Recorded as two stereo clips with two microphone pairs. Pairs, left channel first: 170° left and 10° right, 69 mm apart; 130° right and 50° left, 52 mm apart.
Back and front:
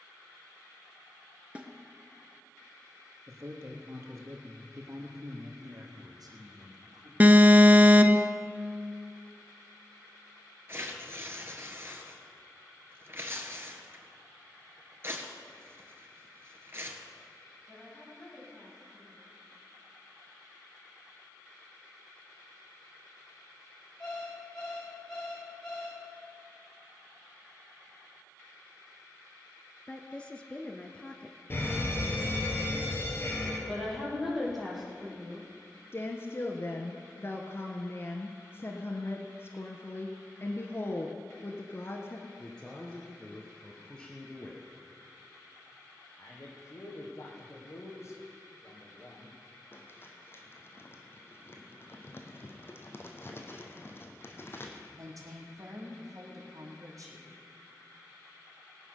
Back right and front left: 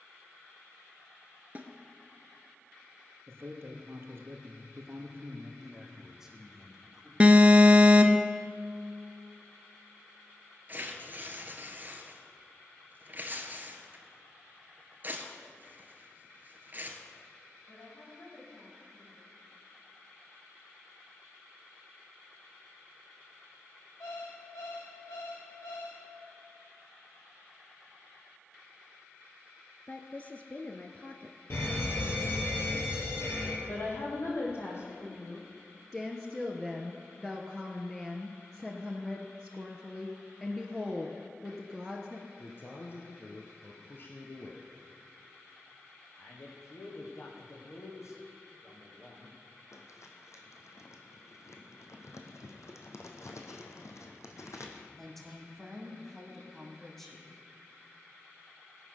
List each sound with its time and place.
1.6 s a snare drum: 40° left, 1.5 m
3.3 s a man speaking: 25° left, 2.5 m
5.6 s a man speaking: 30° right, 4 m
7.2 s an alarm: 30° left, 0.8 m
10.7 s tearing paper: 25° left, 1.7 m
17.7 s a woman speaking: 130° right, 6 m
24.0 s an alarm clock: 120° right, 7 m
29.9 s a woman speaking: 140° right, 1.2 m
31.5 s a fire alarm: 145° right, 3.5 m
33.7 s a woman speaking: 100° right, 4.5 m
35.9 s a woman speaking: 155° left, 1.3 m
42.4 s a man speaking: 120° right, 1.8 m
46.2 s a man speaking: 145° right, 4.5 m
49.7 s crumpling: 140° right, 2 m
55.0 s a woman speaking: 45° right, 4 m